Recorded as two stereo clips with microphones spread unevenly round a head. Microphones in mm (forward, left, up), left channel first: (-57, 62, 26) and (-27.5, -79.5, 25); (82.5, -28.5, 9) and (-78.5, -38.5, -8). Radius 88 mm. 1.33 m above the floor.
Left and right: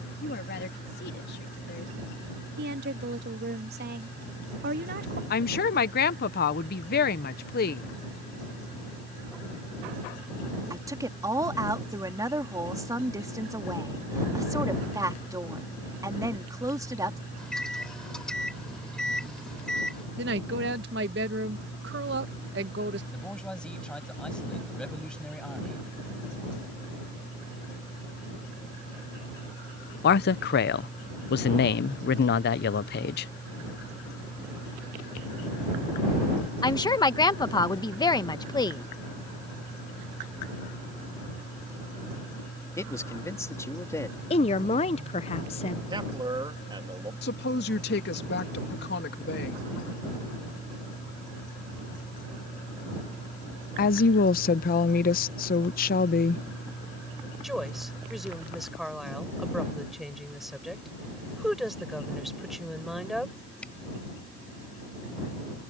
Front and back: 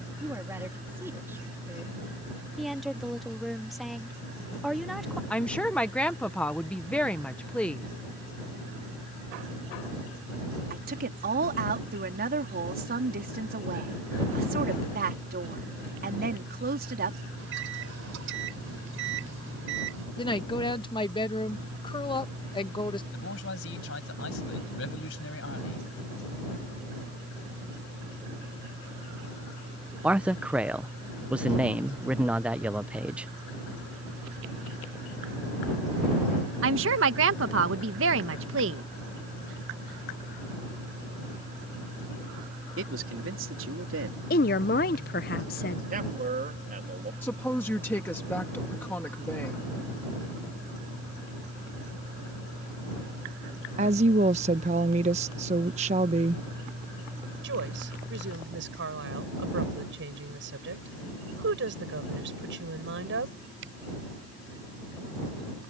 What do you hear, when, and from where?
0.2 s a woman speaking: 105° left
2.6 s a woman speaking: 85° right
5.3 s a woman speaking: 90° left
10.7 s a woman speaking: 145° right
17.4 s a microwave: 175° right
20.2 s a woman speaking: 60° right
23.1 s a man speaking: 15° left
30.0 s a man speaking: 100° left
36.6 s a woman speaking: 165° left
42.8 s a man speaking: 175° left
44.3 s a woman speaking: 50° left
45.9 s a man speaking: 140° right
47.2 s a woman speaking: 85° left
53.8 s a woman speaking: 125° left
57.4 s a woman speaking: 165° right
63.6 s a camera shutter: 175° right